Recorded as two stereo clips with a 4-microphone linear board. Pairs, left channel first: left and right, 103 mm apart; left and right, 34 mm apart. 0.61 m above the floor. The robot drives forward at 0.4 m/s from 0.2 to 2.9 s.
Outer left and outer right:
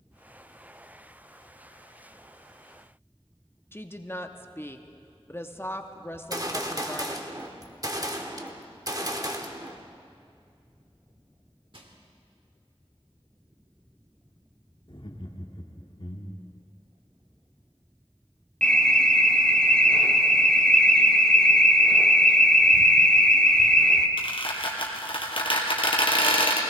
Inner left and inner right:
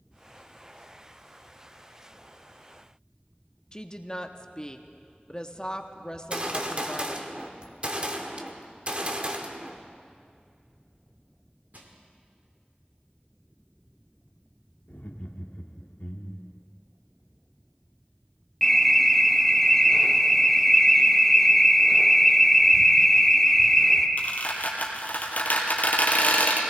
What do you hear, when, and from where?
3.7 s a woman speaking: 25° left (ahead or behind), 0.8 m
6.1 s a gunshot: 35° right (ahead or behind), 1.1 m
11.7 s crushing: 60° right (ahead or behind), 1.9 m
14.9 s laughter: 55° left (ahead or behind), 1.3 m
18.6 s an alarm: 10° left (ahead or behind), 1.3 m
24.2 s a squeak: 55° left (ahead or behind), 2.5 m